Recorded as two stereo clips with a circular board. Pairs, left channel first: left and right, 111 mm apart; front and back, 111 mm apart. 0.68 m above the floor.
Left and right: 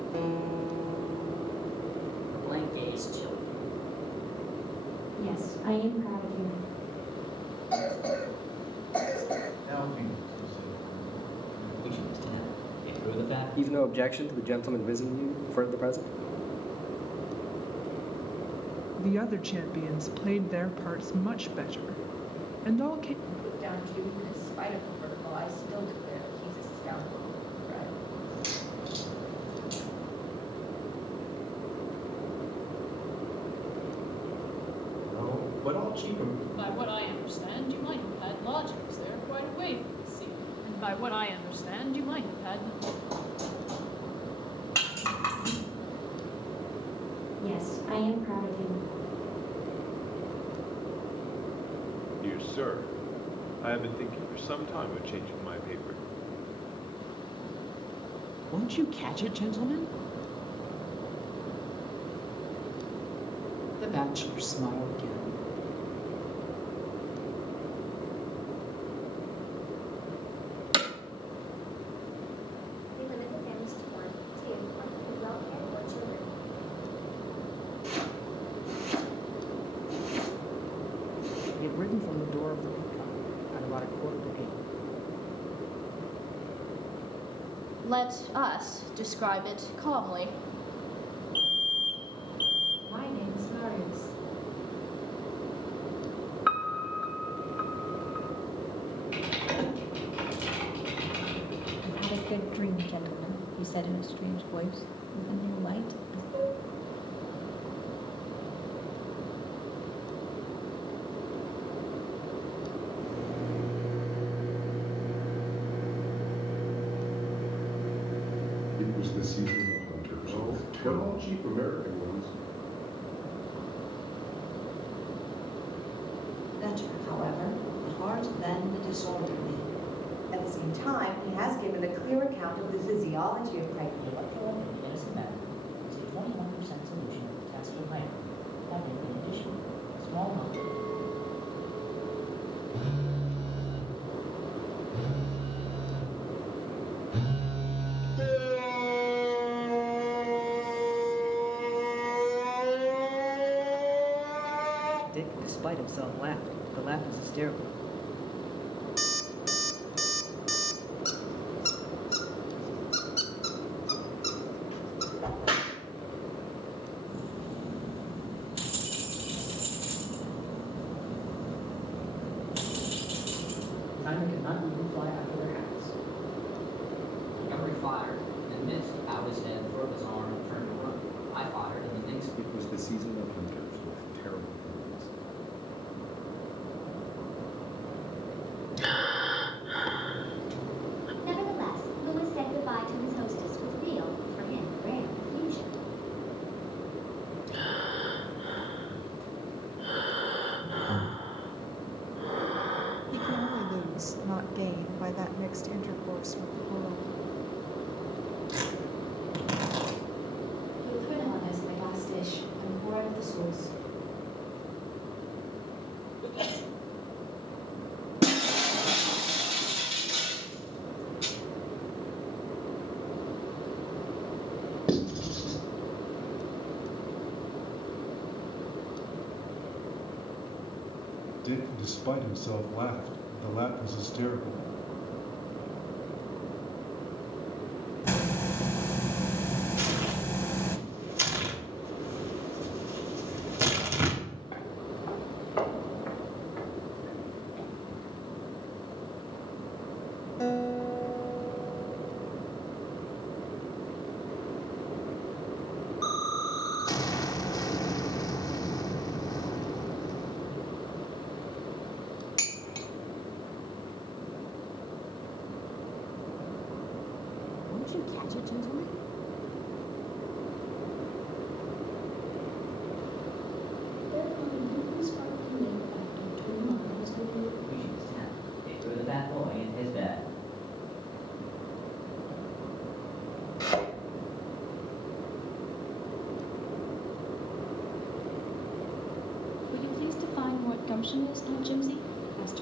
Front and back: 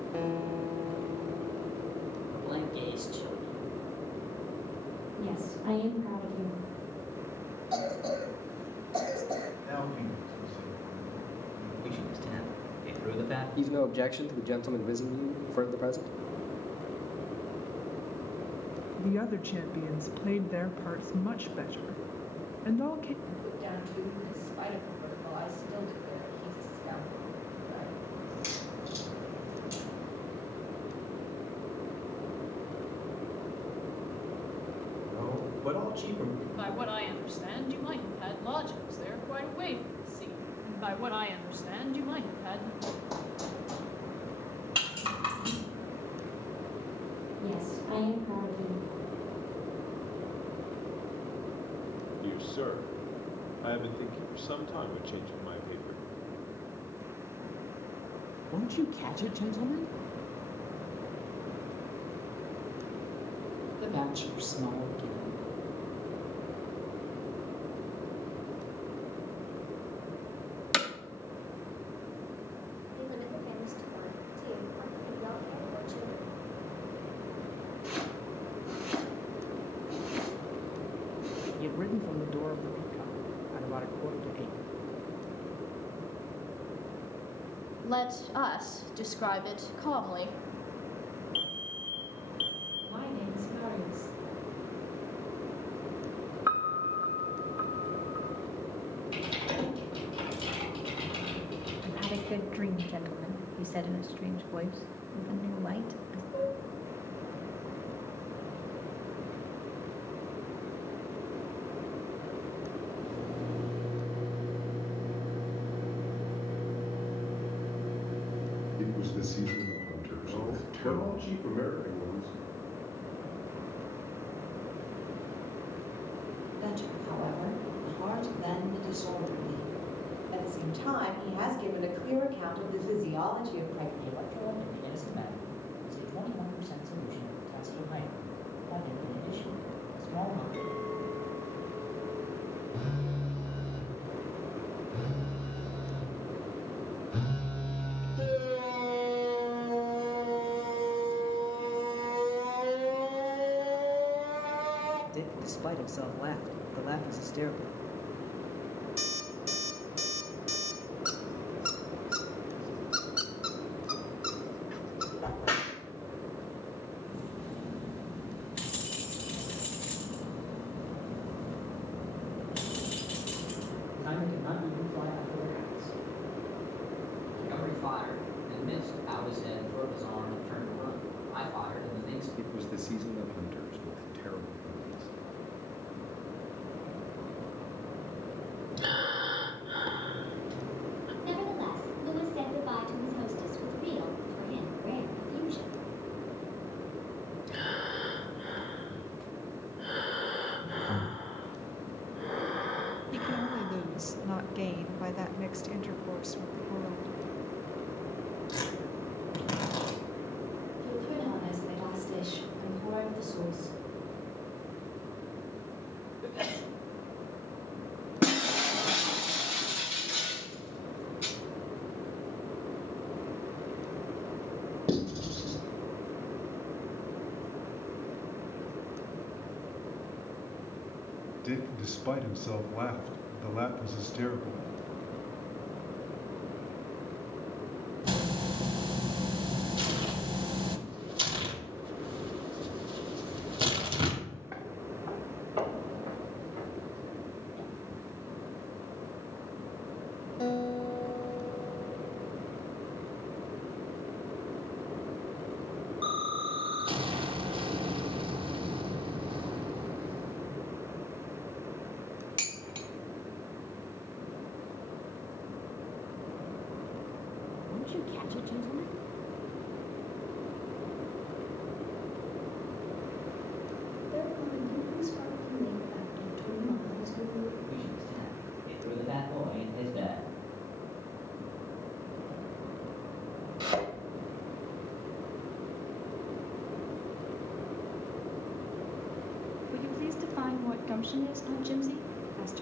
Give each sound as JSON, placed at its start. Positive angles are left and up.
{"t": 0.1, "sound": "a guitar", "azimuth_deg": -105, "distance_m": 1.8}
{"t": 2.3, "sound": "a man speaking", "azimuth_deg": -145, "distance_m": 2.5}
{"t": 5.2, "sound": "a woman speaking", "azimuth_deg": 175, "distance_m": 4.5}
{"t": 7.7, "sound": "a cough", "azimuth_deg": 165, "distance_m": 1.9}
{"t": 9.6, "sound": "a man speaking", "azimuth_deg": -90, "distance_m": 3.5}
{"t": 11.8, "sound": "a man speaking", "azimuth_deg": 100, "distance_m": 1.8}
{"t": 13.6, "sound": "a man speaking", "azimuth_deg": 35, "distance_m": 0.7}
{"t": 19.0, "sound": "a woman speaking", "azimuth_deg": -15, "distance_m": 0.5}
{"t": 23.2, "sound": "a woman speaking", "azimuth_deg": -170, "distance_m": 4.0}
{"t": 28.3, "sound": "a crack", "azimuth_deg": -120, "distance_m": 3.0}
{"t": 35.1, "sound": "a man speaking", "azimuth_deg": -125, "distance_m": 2.5}
{"t": 36.4, "sound": "a woman speaking", "azimuth_deg": 80, "distance_m": 1.3}
{"t": 40.6, "sound": "a woman speaking", "azimuth_deg": 140, "distance_m": 0.8}
{"t": 42.8, "sound": "running footsteps", "azimuth_deg": -90, "distance_m": 1.8}
{"t": 44.8, "sound": "a rattle", "azimuth_deg": 150, "distance_m": 4.0}
{"t": 47.4, "sound": "a woman speaking", "azimuth_deg": 180, "distance_m": 1.6}
{"t": 52.2, "sound": "a man speaking", "azimuth_deg": 15, "distance_m": 0.8}
{"t": 58.5, "sound": "a woman speaking", "azimuth_deg": 5, "distance_m": 0.6}
{"t": 63.8, "sound": "a woman speaking", "azimuth_deg": 180, "distance_m": 1.6}
{"t": 70.7, "sound": "hammering", "azimuth_deg": -80, "distance_m": 1.2}
{"t": 73.0, "sound": "a woman speaking", "azimuth_deg": 150, "distance_m": 2.5}
{"t": 77.8, "sound": "chopping", "azimuth_deg": -105, "distance_m": 3.5}
{"t": 81.6, "sound": "a man speaking", "azimuth_deg": 60, "distance_m": 0.5}
{"t": 87.8, "sound": "a woman speaking", "azimuth_deg": -45, "distance_m": 0.9}
{"t": 91.3, "sound": "a fire alarm", "azimuth_deg": 85, "distance_m": 2.0}
{"t": 92.8, "sound": "a woman speaking", "azimuth_deg": -165, "distance_m": 3.5}
{"t": 96.5, "sound": "a piano", "azimuth_deg": -165, "distance_m": 1.0}
{"t": 99.1, "sound": "typing on a keyboard", "azimuth_deg": -165, "distance_m": 3.0}
{"t": 101.8, "sound": "a woman speaking", "azimuth_deg": 110, "distance_m": 0.9}
{"t": 106.3, "sound": "dishes clattering", "azimuth_deg": -55, "distance_m": 2.5}
{"t": 113.0, "sound": "a microwave", "azimuth_deg": 180, "distance_m": 4.5}
{"t": 118.8, "sound": "a man speaking", "azimuth_deg": -120, "distance_m": 4.5}
{"t": 120.2, "sound": "a man speaking", "azimuth_deg": -60, "distance_m": 1.5}
{"t": 126.6, "sound": "a woman speaking", "azimuth_deg": 170, "distance_m": 4.0}
{"t": 130.3, "sound": "a woman speaking", "azimuth_deg": -150, "distance_m": 3.5}
{"t": 134.0, "sound": "a man speaking", "azimuth_deg": -55, "distance_m": 3.5}
{"t": 140.5, "sound": "a clink", "azimuth_deg": -75, "distance_m": 1.6}
{"t": 142.7, "sound": "a phone buzzing", "azimuth_deg": -80, "distance_m": 2.0}
{"t": 148.2, "sound": "a shout", "azimuth_deg": 170, "distance_m": 1.1}
{"t": 155.1, "sound": "a man speaking", "azimuth_deg": -25, "distance_m": 0.7}
{"t": 159.0, "sound": "an alarm clock", "azimuth_deg": 180, "distance_m": 1.1}
{"t": 161.1, "sound": "a squeak", "azimuth_deg": 100, "distance_m": 1.0}
{"t": 165.2, "sound": "a crack", "azimuth_deg": -65, "distance_m": 2.5}
{"t": 167.1, "sound": "keys jangling", "azimuth_deg": -80, "distance_m": 3.0}
{"t": 173.9, "sound": "a man speaking", "azimuth_deg": -155, "distance_m": 1.7}
{"t": 177.3, "sound": "a man speaking", "azimuth_deg": -110, "distance_m": 5.0}
{"t": 182.4, "sound": "a man speaking", "azimuth_deg": 110, "distance_m": 0.7}
{"t": 188.8, "sound": "breathing", "azimuth_deg": -175, "distance_m": 0.9}
{"t": 191.2, "sound": "a woman speaking", "azimuth_deg": -160, "distance_m": 4.0}
{"t": 197.5, "sound": "breathing", "azimuth_deg": -95, "distance_m": 2.0}
{"t": 203.1, "sound": "a woman speaking", "azimuth_deg": -85, "distance_m": 0.6}
{"t": 208.5, "sound": "tearing paper", "azimuth_deg": -50, "distance_m": 3.0}
{"t": 210.8, "sound": "a woman speaking", "azimuth_deg": -140, "distance_m": 4.5}
{"t": 216.2, "sound": "a sneeze", "azimuth_deg": 105, "distance_m": 1.5}
{"t": 218.2, "sound": "breaking glass", "azimuth_deg": -110, "distance_m": 4.0}
{"t": 224.9, "sound": "writing", "azimuth_deg": -170, "distance_m": 2.0}
{"t": 231.4, "sound": "a man speaking", "azimuth_deg": 75, "distance_m": 1.3}
{"t": 238.0, "sound": "a hiss", "azimuth_deg": 155, "distance_m": 0.9}
{"t": 239.8, "sound": "tearing paper", "azimuth_deg": -155, "distance_m": 1.2}
{"t": 244.5, "sound": "footsteps", "azimuth_deg": 120, "distance_m": 2.5}
{"t": 250.4, "sound": "a guitar", "azimuth_deg": 30, "distance_m": 0.7}
{"t": 256.0, "sound": "an explosion", "azimuth_deg": 145, "distance_m": 0.5}
{"t": 262.4, "sound": "dishes clattering", "azimuth_deg": 140, "distance_m": 1.1}
{"t": 267.7, "sound": "a woman speaking", "azimuth_deg": 55, "distance_m": 0.5}
{"t": 274.1, "sound": "a woman speaking", "azimuth_deg": -65, "distance_m": 3.0}
{"t": 277.7, "sound": "a man speaking", "azimuth_deg": 175, "distance_m": 3.5}
{"t": 283.6, "sound": "a thud", "azimuth_deg": 140, "distance_m": 1.6}
{"t": 289.7, "sound": "a woman speaking", "azimuth_deg": 115, "distance_m": 0.9}